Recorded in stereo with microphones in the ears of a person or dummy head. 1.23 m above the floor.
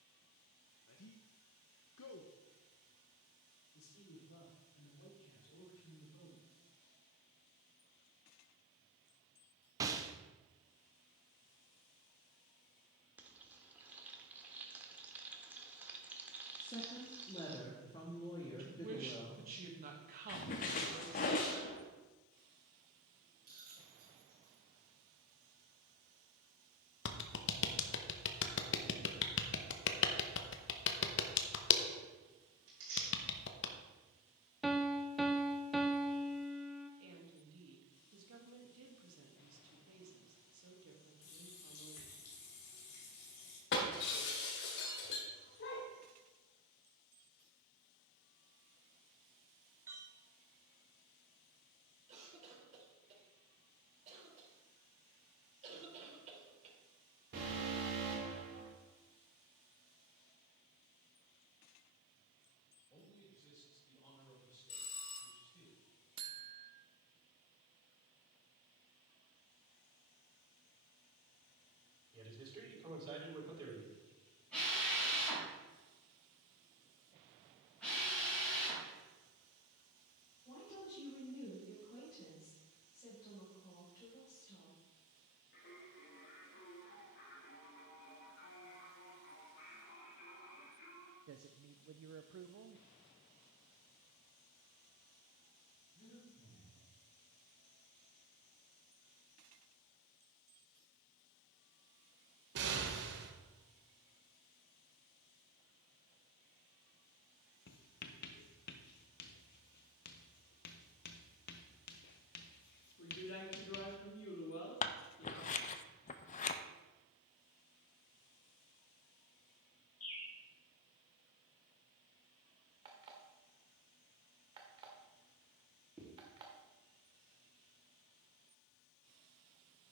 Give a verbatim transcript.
Ready? Go! The sea was rough, and the whitecaps overturned the boat. Second letter from Lawyer Bigelow. Wish that she had not come. Yet his history coincided with authority. Why don't you renew the acquaintance? Said Dolokhov to Rostov. Does it meet with your approval? Would you like to drive from Uruguay?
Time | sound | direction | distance
0.9 | a man speaking | 85° left | 0.8 m
3.7 | a man speaking | 80° left | 3 m
9.8 | a gunshot | 20° right (ahead or behind) | 0.7 m
13.2 | frying | 10° right (ahead or behind) | 1.2 m
16.6 | a woman speaking | 25° left (ahead or behind) | 1.7 m
18.6 | a woman speaking | 50° right (ahead or behind) | 2.0 m
20.3 | a splash | 35° left (ahead or behind) | 0.7 m
23.5 | a bell | 50° right (ahead or behind) | 1.3 m
27.1 | a clap | 65° left (ahead or behind) | 0.9 m
32.7 | tearing paper | 75° right (ahead or behind) | 5.5 m
34.6 | a piano | 5° right (ahead or behind) | 0.7 m
37.0 | a woman speaking | 80° right | 2.5 m
41.2 | a running tap | 80° left | 2.5 m
43.7 | breaking glass | 60° left (ahead or behind) | 1.5 m
49.9 | a clink | 15° right (ahead or behind) | 1.3 m
52.1 | a cough | 40° right (ahead or behind) | 4 m
57.3 | an alarm | 55° right (ahead or behind) | 5.5 m
62.9 | a man speaking | 15° left (ahead or behind) | 5.5 m
64.7 | a bell | 35° left (ahead or behind) | 4 m
66.2 | a buzzer | 25° right (ahead or behind) | 1.0 m
72.1 | a man speaking | 30° right (ahead or behind) | 5.5 m
74.5 | a drill | 5° left (ahead or behind) | 5.5 m
80.5 | a woman speaking | 20° left (ahead or behind) | 4.5 m
85.5 | singing | 60° left (ahead or behind) | 3 m
91.3 | a man speaking | 70° right (ahead or behind) | 0.6 m
96.0 | breathing | 30° left (ahead or behind) | 5.5 m
102.5 | an explosion | 65° right (ahead or behind) | 1.5 m
107.7 | writing | 50° left (ahead or behind) | 0.7 m
113.0 | a woman speaking | 80° left | 2 m
114.8 | scissors | 45° left (ahead or behind) | 0.6 m
120.0 | a bird | 50° left (ahead or behind) | 3.5 m
122.8 | an alarm clock | 30° right (ahead or behind) | 1.6 m
126.0 | a zipper | 10° right (ahead or behind) | 3 m